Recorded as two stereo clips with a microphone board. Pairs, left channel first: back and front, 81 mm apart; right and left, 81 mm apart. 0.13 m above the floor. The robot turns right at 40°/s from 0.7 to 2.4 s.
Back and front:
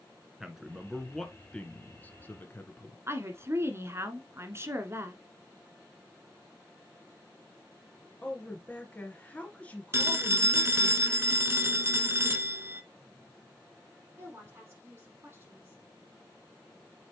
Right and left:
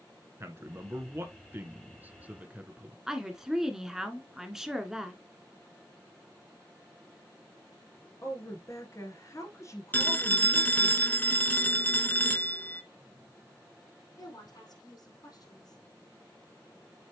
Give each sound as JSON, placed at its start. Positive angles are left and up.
{"t": 0.4, "sound": "a man speaking", "azimuth_deg": 80, "distance_m": 1.3}
{"t": 3.1, "sound": "a woman speaking", "azimuth_deg": 10, "distance_m": 1.3}
{"t": 8.2, "sound": "a woman speaking", "azimuth_deg": -115, "distance_m": 2.0}
{"t": 9.9, "sound": "a phone ringing", "azimuth_deg": -35, "distance_m": 0.9}
{"t": 14.2, "sound": "a woman speaking", "azimuth_deg": -60, "distance_m": 4.5}